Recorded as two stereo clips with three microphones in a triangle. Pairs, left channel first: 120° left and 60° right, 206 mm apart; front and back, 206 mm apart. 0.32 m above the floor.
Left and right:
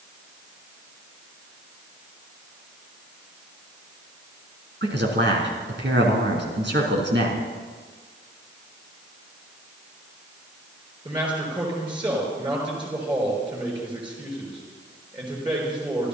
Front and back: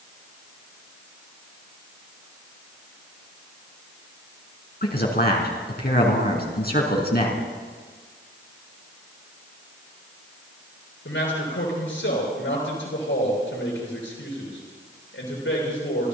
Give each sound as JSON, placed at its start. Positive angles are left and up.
{"t": 4.8, "sound": "a man speaking", "azimuth_deg": -35, "distance_m": 4.0}
{"t": 11.1, "sound": "a man speaking", "azimuth_deg": 5, "distance_m": 6.5}